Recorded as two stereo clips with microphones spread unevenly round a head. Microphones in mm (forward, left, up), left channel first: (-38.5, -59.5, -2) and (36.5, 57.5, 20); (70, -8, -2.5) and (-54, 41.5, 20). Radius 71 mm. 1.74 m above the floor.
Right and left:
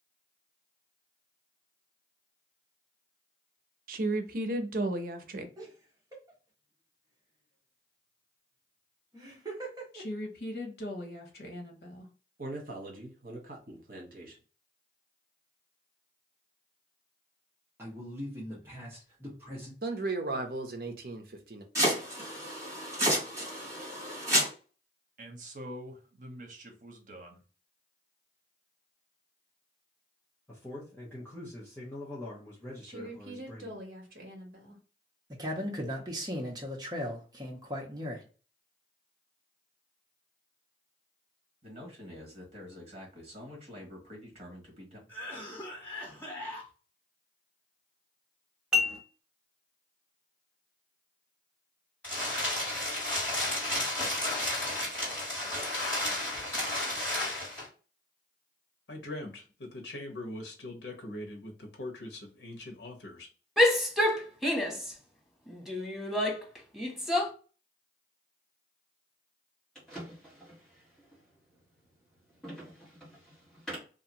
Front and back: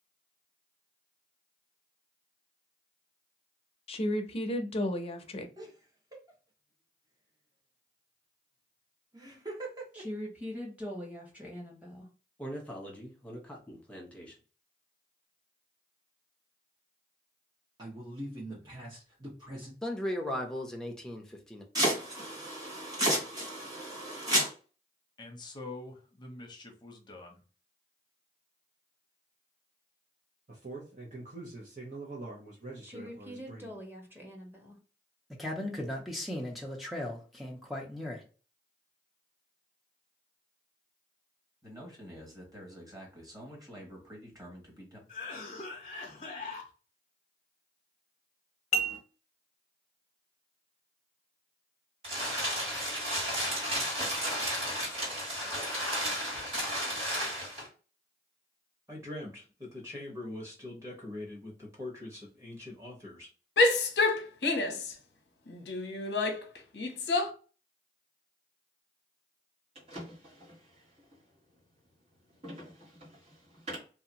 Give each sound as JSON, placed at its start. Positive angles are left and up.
{"t": 3.9, "sound": "a woman speaking", "azimuth_deg": 30, "distance_m": 0.6}
{"t": 5.6, "sound": "laughter", "azimuth_deg": 110, "distance_m": 1.1}
{"t": 9.9, "sound": "a woman speaking", "azimuth_deg": -130, "distance_m": 1.0}
{"t": 12.4, "sound": "a man speaking", "azimuth_deg": 65, "distance_m": 1.0}
{"t": 17.8, "sound": "a man speaking", "azimuth_deg": 120, "distance_m": 1.0}
{"t": 19.8, "sound": "a man speaking", "azimuth_deg": 70, "distance_m": 0.6}
{"t": 21.8, "sound": "chopping", "azimuth_deg": 115, "distance_m": 2.5}
{"t": 25.2, "sound": "a man speaking", "azimuth_deg": 40, "distance_m": 0.8}
{"t": 30.5, "sound": "a man speaking", "azimuth_deg": 155, "distance_m": 0.8}
{"t": 32.8, "sound": "a woman speaking", "azimuth_deg": 85, "distance_m": 1.0}
{"t": 35.3, "sound": "a man speaking", "azimuth_deg": 80, "distance_m": 0.6}
{"t": 41.6, "sound": "a man speaking", "azimuth_deg": 100, "distance_m": 1.9}
{"t": 45.1, "sound": "a cough", "azimuth_deg": -45, "distance_m": 0.6}
{"t": 48.7, "sound": "dishes clattering", "azimuth_deg": -10, "distance_m": 1.0}
{"t": 52.0, "sound": "crumpling", "azimuth_deg": 150, "distance_m": 2.0}
{"t": 58.9, "sound": "a man speaking", "azimuth_deg": -130, "distance_m": 0.8}
{"t": 63.6, "sound": "a shout", "azimuth_deg": -30, "distance_m": 0.8}
{"t": 69.8, "sound": "a drawer", "azimuth_deg": 145, "distance_m": 1.7}